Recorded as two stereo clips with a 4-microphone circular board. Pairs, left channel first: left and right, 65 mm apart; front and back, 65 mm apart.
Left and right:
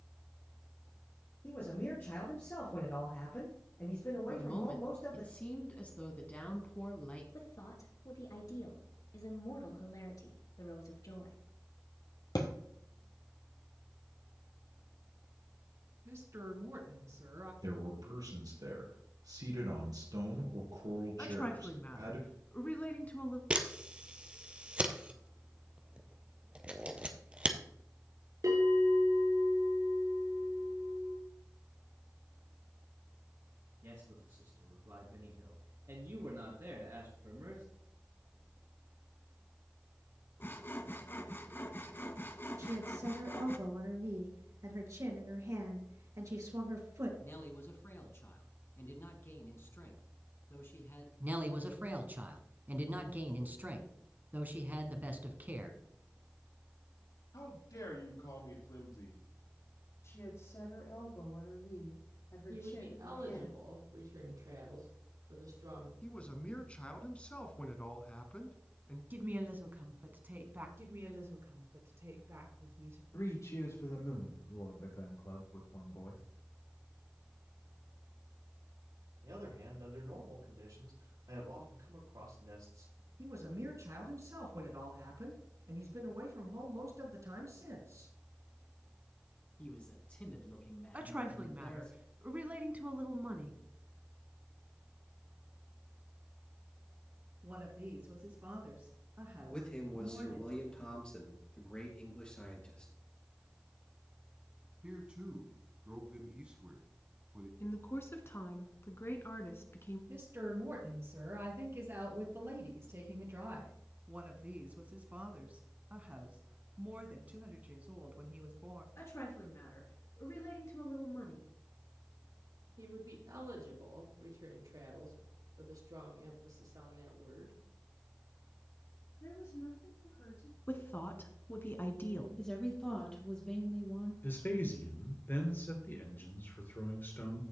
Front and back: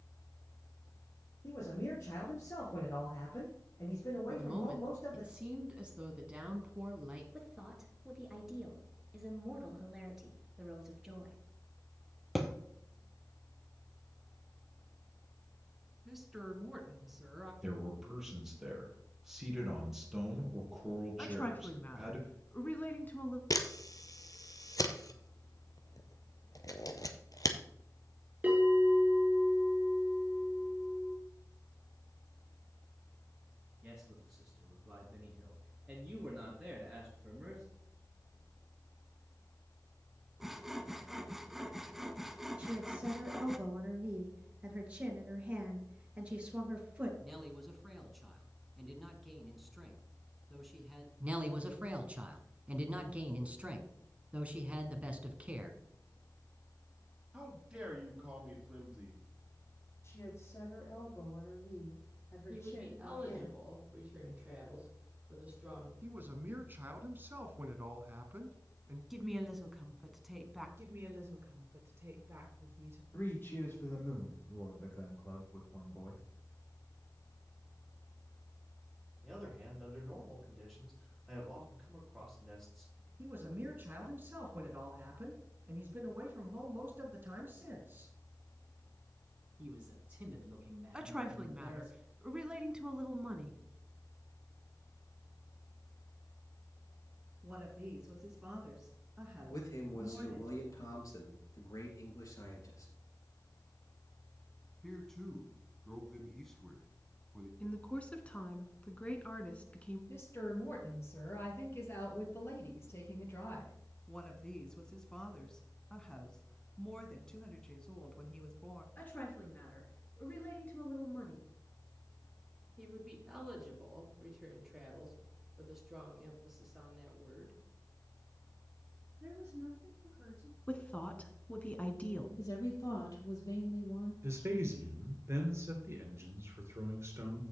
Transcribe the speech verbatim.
He was a mere child himself when it all happened, and he's been away For a from home moment, most of the... it seemed as though the downpour light... The thought with the ideal is immortal hilarity, the rose of joy. Mister Morton, sir, I... There were persons there, seated on stone or coral chairs. A trifling matter, added... relating to a little... Yes, little sister, replied Benito, and you were not there to ask for mercy. She had set her elbow on her knee and her chin in her hand, and she swung her foot. Nellie was a frail child and did not gain in strength, though she had... Nellie was a frail child and did not gain in strength, though she had the best of care. How dare you call me flimsy? She had set her elbow on her knee and her he chin in her hand. Eligible, returned Traddles with a strong... He was a mere child himself when it all happened, and... Give me a little comfort to take back. Give me a little comfort to take back with me to... Three cheers for the moon, roared the gun club with one boy. On the other hand, under normal conditions, I have often come across nests... He was a mere child himself when it all happened, and he's been away from home most of the time since. He was a timid-looking man. A trifling matter, relating to a little money. One of these was his father's, a house. With him was Sir William Thomson, the great English scientist. Here, too, drove them eastward. For the... In the course of time, the great artist became... Mister Morton, sir, I think is out with the ladies, taking a drive. One of these was his father's, a house, more than two hundred years old when he was born. A trifling matter, relating to a little money. He would be eligible, returned Traddles, with a strong emphasis on that word. There was nothing for her to... With thought, with the ideal. His every thought was vainly one. Vespasian then set the engines for throwing stones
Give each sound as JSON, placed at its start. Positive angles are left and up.
{"t": 1.4, "sound": "a man speaking", "azimuth_deg": 35, "distance_m": 2.5}
{"t": 4.3, "sound": "a woman speaking", "azimuth_deg": 125, "distance_m": 1.1}
{"t": 7.3, "sound": "a woman speaking", "azimuth_deg": 95, "distance_m": 3.5}
{"t": 12.3, "sound": "a thud", "azimuth_deg": 90, "distance_m": 1.5}
{"t": 16.1, "sound": "a woman speaking", "azimuth_deg": -95, "distance_m": 2.0}
{"t": 17.6, "sound": "a man speaking", "azimuth_deg": -100, "distance_m": 3.5}
{"t": 21.2, "sound": "a woman speaking", "azimuth_deg": 40, "distance_m": 1.2}
{"t": 23.5, "sound": "a camera shutter", "azimuth_deg": -20, "distance_m": 0.9}
{"t": 28.4, "sound": "a bell", "azimuth_deg": -115, "distance_m": 5.5}
{"t": 33.8, "sound": "a man speaking", "azimuth_deg": -100, "distance_m": 2.5}
{"t": 40.4, "sound": "sawing", "azimuth_deg": 100, "distance_m": 0.8}
{"t": 42.6, "sound": "a woman speaking", "azimuth_deg": -115, "distance_m": 3.0}
{"t": 47.2, "sound": "a man speaking", "azimuth_deg": 90, "distance_m": 2.0}
{"t": 51.2, "sound": "a man speaking", "azimuth_deg": -130, "distance_m": 1.2}
{"t": 57.3, "sound": "a man speaking", "azimuth_deg": 105, "distance_m": 5.0}
{"t": 60.0, "sound": "a woman speaking", "azimuth_deg": 45, "distance_m": 6.0}
{"t": 62.5, "sound": "a woman speaking", "azimuth_deg": -110, "distance_m": 6.0}
{"t": 66.0, "sound": "a man speaking", "azimuth_deg": 150, "distance_m": 1.3}
{"t": 69.1, "sound": "a woman speaking", "azimuth_deg": -95, "distance_m": 1.4}
{"t": 70.8, "sound": "a woman speaking", "azimuth_deg": -130, "distance_m": 3.0}
{"t": 73.1, "sound": "a man speaking", "azimuth_deg": 55, "distance_m": 5.0}
{"t": 79.2, "sound": "a man speaking", "azimuth_deg": -90, "distance_m": 5.0}
{"t": 83.2, "sound": "a man speaking", "azimuth_deg": -125, "distance_m": 4.5}
{"t": 89.6, "sound": "a man speaking", "azimuth_deg": 135, "distance_m": 1.9}
{"t": 90.9, "sound": "a woman speaking", "azimuth_deg": -120, "distance_m": 1.2}
{"t": 97.4, "sound": "a woman speaking", "azimuth_deg": -115, "distance_m": 2.0}
{"t": 99.5, "sound": "a man speaking", "azimuth_deg": 15, "distance_m": 3.5}
{"t": 104.8, "sound": "a man speaking", "azimuth_deg": -70, "distance_m": 1.4}
{"t": 107.6, "sound": "a woman speaking", "azimuth_deg": 60, "distance_m": 1.5}
{"t": 110.1, "sound": "a woman speaking", "azimuth_deg": -45, "distance_m": 3.5}
{"t": 114.1, "sound": "a woman speaking", "azimuth_deg": -65, "distance_m": 1.1}
{"t": 119.0, "sound": "a woman speaking", "azimuth_deg": 55, "distance_m": 3.0}
{"t": 122.8, "sound": "a woman speaking", "azimuth_deg": -95, "distance_m": 3.5}
{"t": 129.2, "sound": "a woman speaking", "azimuth_deg": 115, "distance_m": 3.5}
{"t": 130.7, "sound": "a woman speaking", "azimuth_deg": 55, "distance_m": 1.5}
{"t": 132.4, "sound": "a woman speaking", "azimuth_deg": 10, "distance_m": 4.0}
{"t": 134.2, "sound": "a man speaking", "azimuth_deg": 140, "distance_m": 2.5}